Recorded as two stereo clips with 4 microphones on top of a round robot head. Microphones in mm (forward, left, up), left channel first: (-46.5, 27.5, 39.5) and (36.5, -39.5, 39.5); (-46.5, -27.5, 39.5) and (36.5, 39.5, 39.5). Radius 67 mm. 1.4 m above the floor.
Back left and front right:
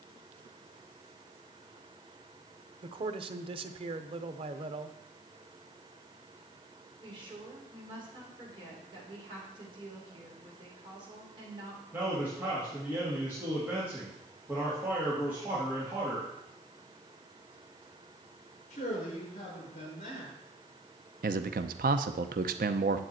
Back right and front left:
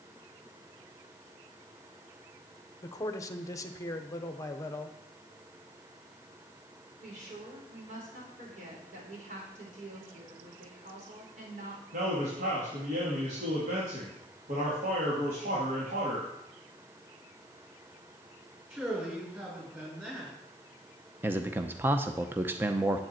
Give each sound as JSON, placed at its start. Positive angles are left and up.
{"t": 2.8, "sound": "a man speaking", "azimuth_deg": -80, "distance_m": 0.9}
{"t": 7.0, "sound": "a woman speaking", "azimuth_deg": 15, "distance_m": 4.0}
{"t": 11.9, "sound": "a man speaking", "azimuth_deg": 35, "distance_m": 2.5}
{"t": 18.7, "sound": "a man speaking", "azimuth_deg": 110, "distance_m": 6.5}
{"t": 21.2, "sound": "a man speaking", "azimuth_deg": -35, "distance_m": 0.6}